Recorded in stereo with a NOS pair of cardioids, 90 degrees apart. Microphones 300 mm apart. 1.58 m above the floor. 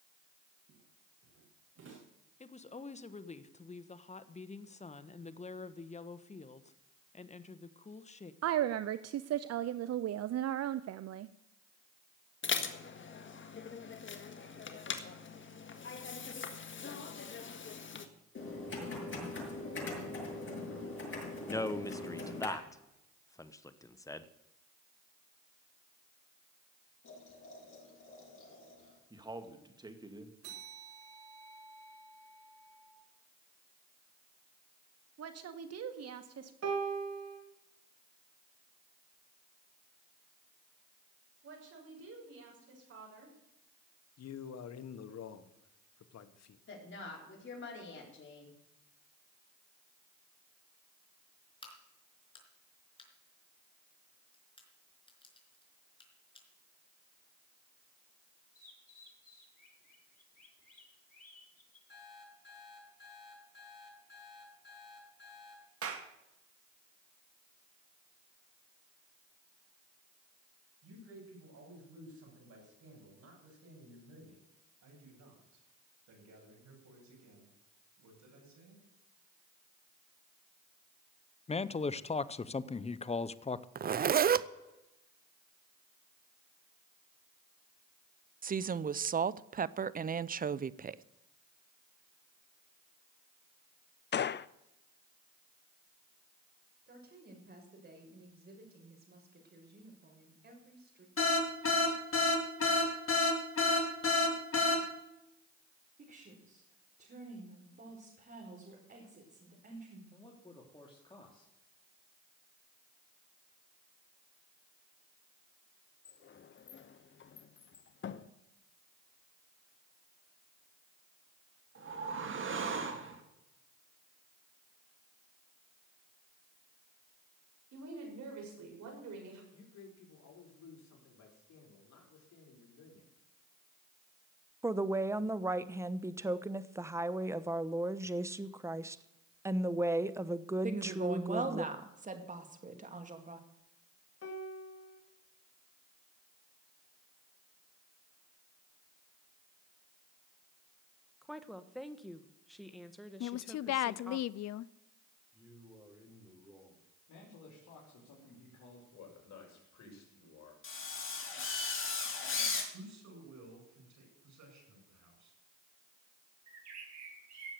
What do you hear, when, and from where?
0.7 s footsteps: 55° right, 6.5 m
2.4 s a woman speaking: 25° left, 1.2 m
8.4 s a woman speaking: 55° right, 0.6 m
12.4 s dishes clattering: 40° left, 1.7 m
18.4 s typing on a keyboard: 40° left, 7.5 m
21.5 s a man speaking: 10° left, 1.1 m
27.0 s boiling: 45° left, 7.5 m
29.1 s a man speaking: 15° right, 2 m
30.4 s a bell: 65° right, 8 m
35.2 s a woman speaking: 55° right, 2 m
36.6 s a piano: 55° right, 3 m
41.4 s a woman speaking: 50° right, 6.5 m
44.2 s a man speaking: 60° left, 1.4 m
46.7 s a woman speaking: 40° left, 5 m
51.6 s a crack: 20° left, 4.5 m
58.5 s a bird: 30° left, 7.5 m
61.9 s an alarm clock: 35° left, 8.5 m
65.8 s a clap: 50° right, 2.5 m
70.8 s a man speaking: 50° right, 8 m
74.8 s a man speaking: 65° right, 8.5 m
81.5 s a man speaking: 20° left, 0.7 m
83.8 s a zipper: 30° right, 0.5 m
88.4 s a woman speaking: 30° right, 0.6 m
94.1 s a gunshot: 40° left, 0.6 m
96.9 s a woman speaking: 35° right, 5.5 m
101.2 s an alarm: 45° left, 3.5 m
106.0 s a woman speaking: 35° right, 5 m
110.1 s a man speaking: 15° left, 2.5 m
116.0 s a sliding door: 40° left, 0.9 m
121.8 s a whoosh: 40° right, 2.5 m
127.7 s a woman speaking: 65° right, 8 m
129.5 s a man speaking: 65° left, 5 m
134.6 s a woman speaking: 10° right, 0.9 m
140.6 s a woman speaking: 25° right, 2.5 m
144.2 s a piano: 50° left, 2.5 m
151.2 s a woman speaking: straight ahead, 1.2 m
153.2 s a woman speaking: 60° left, 0.5 m
155.3 s a man speaking: 5° right, 5 m
157.1 s a man speaking: 65° left, 4 m
158.9 s a man speaking: 65° left, 6.5 m
160.6 s a drill: 40° left, 3.5 m
162.7 s a man speaking: 65° right, 10 m
166.5 s a bird: 65° right, 5 m